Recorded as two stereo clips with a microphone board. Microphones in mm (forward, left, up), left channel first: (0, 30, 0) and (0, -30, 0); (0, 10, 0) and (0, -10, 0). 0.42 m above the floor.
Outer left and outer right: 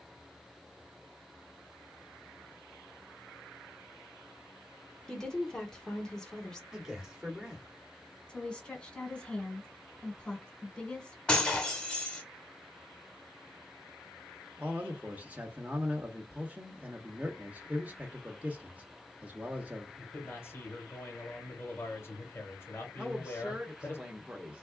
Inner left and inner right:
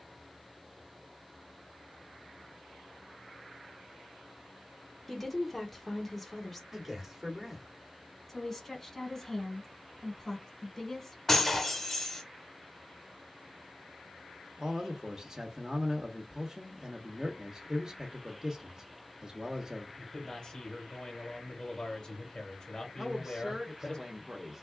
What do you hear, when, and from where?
5.1 s a woman speaking: 10° left (ahead or behind), 1.3 m
6.7 s a man speaking: 10° right (ahead or behind), 1.4 m
8.3 s a woman speaking: 20° left (ahead or behind), 1.7 m
11.3 s breaking glass: 15° left (ahead or behind), 1.0 m
14.6 s a man speaking: 25° right (ahead or behind), 0.9 m
20.0 s a man speaking: 45° left (ahead or behind), 1.5 m
23.0 s a woman speaking: 20° right (ahead or behind), 0.8 m